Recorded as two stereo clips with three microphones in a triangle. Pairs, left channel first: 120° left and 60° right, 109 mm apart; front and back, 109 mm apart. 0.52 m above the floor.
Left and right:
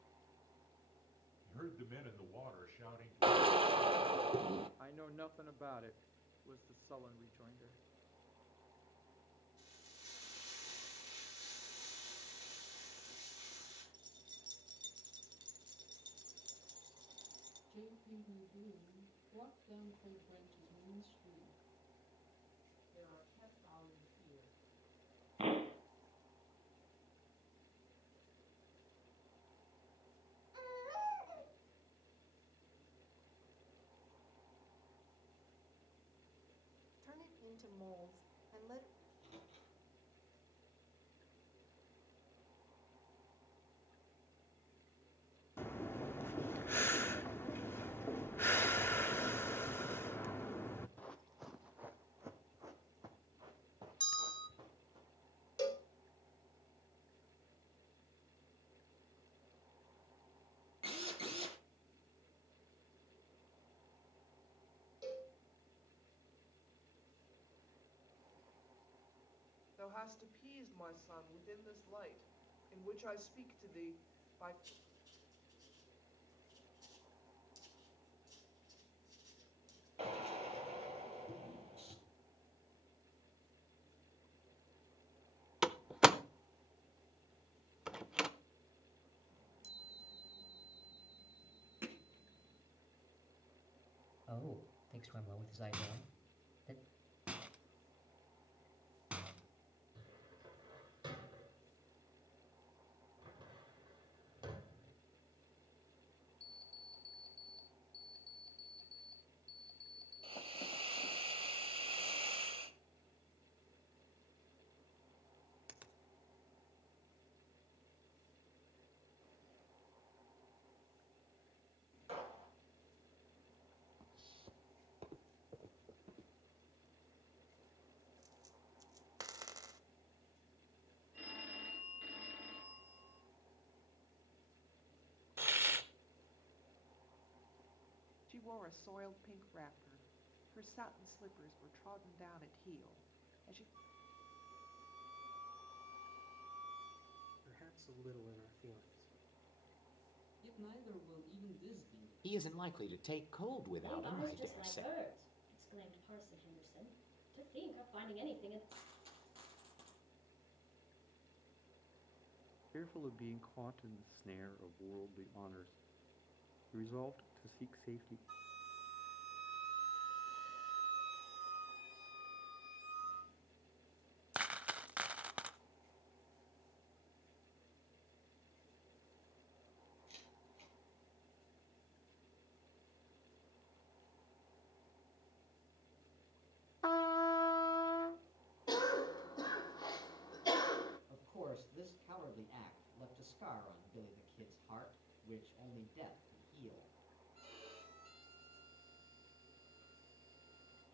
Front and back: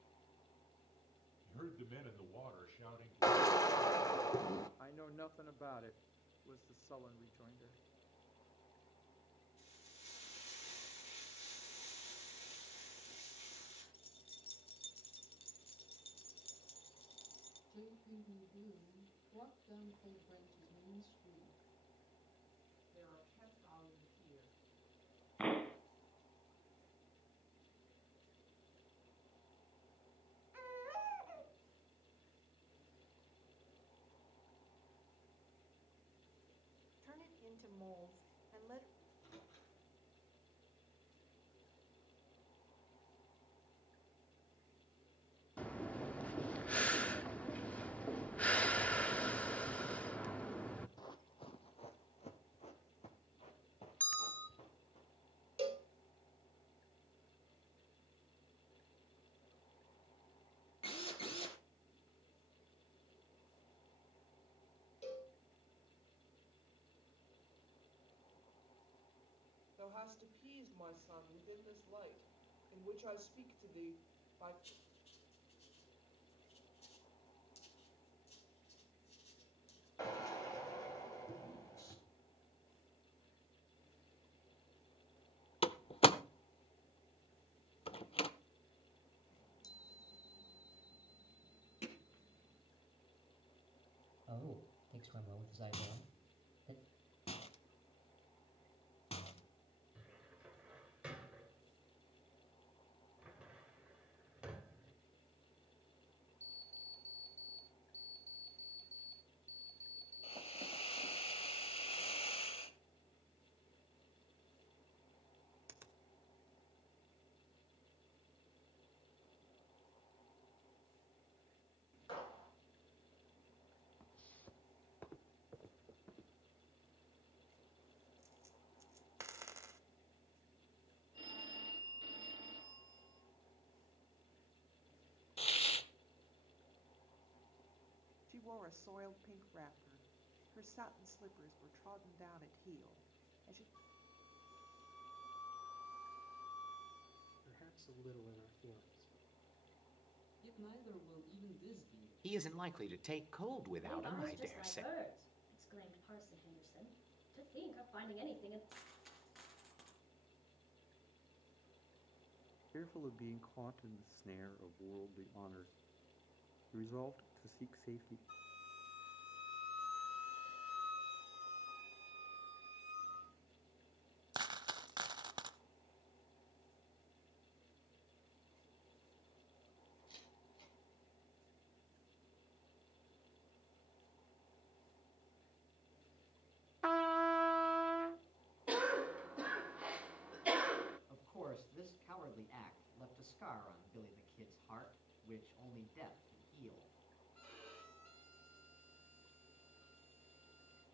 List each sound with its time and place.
1.4 s a man speaking: straight ahead, 3.5 m; by 3.9 s 10° left, 4.5 m
3.2 s a drill: 50° right, 1.0 m
4.8 s a woman speaking: 20° right, 0.7 m
9.6 s frying: 10° right, 7.5 m
13.9 s keys jangling: 20° right, 1.2 m
17.7 s a woman speaking: 50° right, 4 m
22.9 s a woman speaking: 90° right, 5.5 m
25.4 s a pop: 80° right, 1.5 m
30.5 s a baby crying: 105° right, 2.5 m
37.0 s a woman speaking: 115° right, 2 m
39.0 s a microwave: 60° right, 7 m
45.6 s breathing: 70° left, 0.6 m
51.0 s running footsteps: 50° left, 1.0 m; by 55.0 s 15° right, 3.5 m
54.0 s a bell: 80° left, 1.1 m
55.6 s a cowbell: 170° left, 1.6 m
60.8 s a drill: 30° right, 3 m
65.0 s a cowbell: 5° right, 4 m
69.8 s a woman speaking: 160° right, 2.5 m
74.6 s writing: 10° right, 5 m
80.0 s a drill: 60° right, 3.5 m
85.6 s a door slam: 25° left, 0.7 m
89.3 s a chime: 55° right, 1.9 m
91.8 s hammering: 10° left, 2 m
94.3 s a man speaking: 155° right, 3.5 m
95.7 s a rattle: 20° left, 0.9 m
100.0 s a cupboard door: 100° right, 2 m
106.4 s an alarm clock: 160° left, 1.2 m
110.2 s a hiss: 30° right, 1.0 m
115.7 s a finger snap: 130° right, 1.2 m
122.1 s a gunshot: 40° right, 9 m
124.0 s footsteps: 75° right, 0.6 m; by 126.3 s 70° right, 2 m
125.5 s a dropped coin: 115° right, 0.7 m
131.1 s a phone ringing: 135° right, 4.5 m
135.4 s a hiss: 5° left, 0.8 m
138.3 s a woman speaking: straight behind, 1.1 m
143.7 s a flute: 60° right, 5 m
147.4 s a man speaking: 15° right, 1.1 m
150.4 s a man speaking: 30° right, 5 m
152.2 s a man speaking: 100° left, 1.1 m
153.8 s a woman speaking: 60° right, 6 m
158.7 s a dropped coin: 90° right, 5 m
162.7 s a man speaking: 55° left, 0.8 m
168.3 s a flute: 25° left, 4.5 m
174.3 s a dropped coin: 140° right, 0.6 m
180.1 s a camera shutter: 45° right, 7 m
186.8 s a trumpet: 100° left, 0.6 m
188.7 s a cough: 110° left, 1.0 m
191.1 s a man speaking: 80° right, 4 m
197.3 s a violin: 80° right, 6 m